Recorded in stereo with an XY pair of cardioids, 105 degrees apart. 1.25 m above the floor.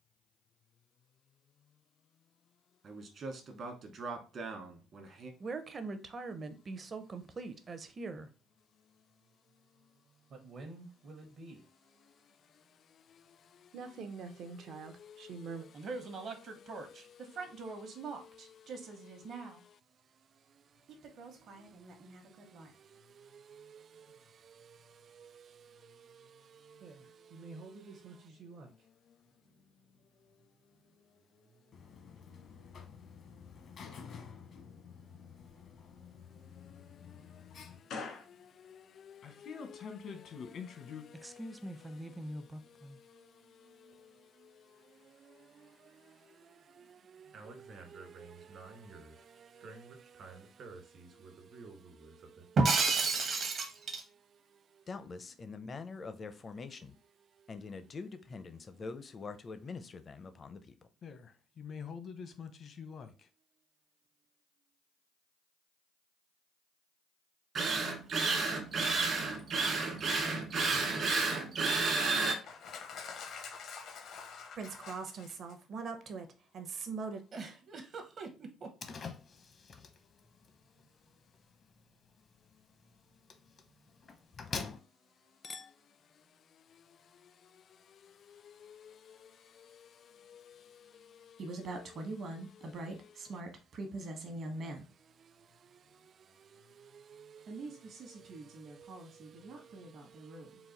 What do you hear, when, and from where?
2.8 s a man speaking: 55° right, 1.2 m
5.4 s a woman speaking: 40° right, 0.6 m
10.3 s a man speaking: 65° right, 0.9 m
13.7 s a woman speaking: 70° right, 0.6 m
15.7 s a man speaking: 60° right, 1.0 m
17.2 s a woman speaking: 65° right, 1.1 m
20.9 s a woman speaking: 65° right, 1.1 m
26.8 s a man speaking: 60° right, 0.7 m
31.7 s a buzzer: 55° left, 0.8 m
37.9 s a gunshot: 70° left, 1.2 m
39.2 s a man speaking: 65° left, 0.9 m
41.1 s a woman speaking: 15° right, 0.6 m
47.3 s a man speaking: 60° right, 1.3 m
52.6 s breaking glass: 55° right, 0.9 m
54.9 s a man speaking: 30° left, 0.5 m
61.0 s a man speaking: 50° left, 0.7 m
67.5 s a drill: 55° right, 1.2 m
72.4 s crushing: 65° left, 0.8 m
74.5 s a woman speaking: 60° right, 0.8 m
77.3 s a giggle: 50° right, 0.8 m
78.8 s a door slam: 40° left, 0.6 m
85.4 s a clink: 35° left, 0.6 m
91.4 s a woman speaking: 55° right, 1.1 m
97.5 s a woman speaking: 60° right, 1.1 m